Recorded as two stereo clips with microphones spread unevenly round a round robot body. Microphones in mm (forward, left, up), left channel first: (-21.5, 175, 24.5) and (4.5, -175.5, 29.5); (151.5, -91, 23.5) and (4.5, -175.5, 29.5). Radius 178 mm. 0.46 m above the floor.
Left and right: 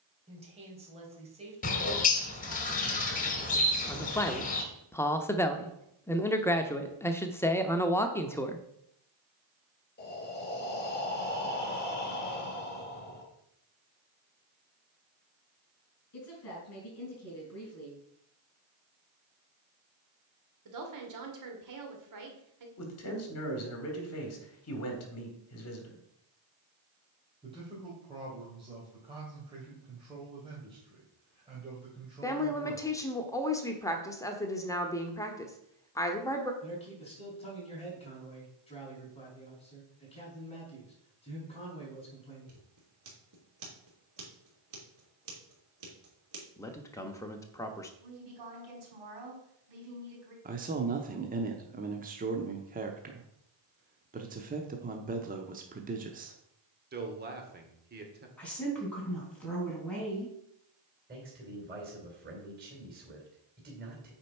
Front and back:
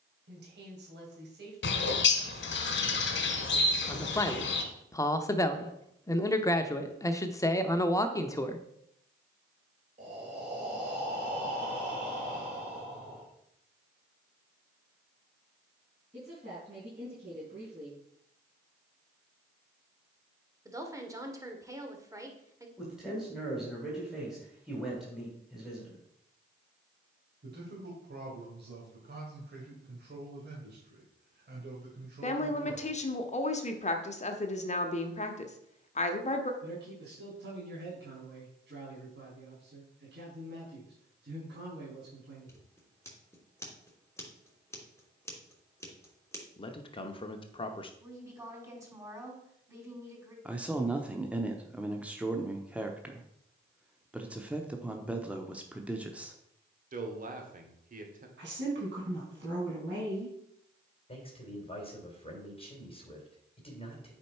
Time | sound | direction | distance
0.3 | a woman speaking | 160° right | 2.5 m
1.6 | a bird | 25° left | 1.1 m
3.9 | a man speaking | 25° left | 0.7 m
10.0 | breathing | 155° left | 1.7 m
16.1 | a woman speaking | 140° left | 4.5 m
20.6 | a woman speaking | 80° right | 2 m
22.8 | a man speaking | 120° left | 2.0 m
27.4 | a man speaking | 160° right | 2 m
32.2 | a woman speaking | 15° left | 1.1 m
36.6 | a man speaking | 170° left | 4.5 m
42.5 | scissors | 45° right | 3 m
46.6 | a man speaking | 20° left | 0.8 m
48.0 | a woman speaking | 75° right | 4 m
50.5 | a man speaking | 75° right | 0.9 m
56.9 | a man speaking | 140° right | 1.6 m
58.4 | a woman speaking | straight behind | 4 m
61.1 | a man speaking | 25° right | 3 m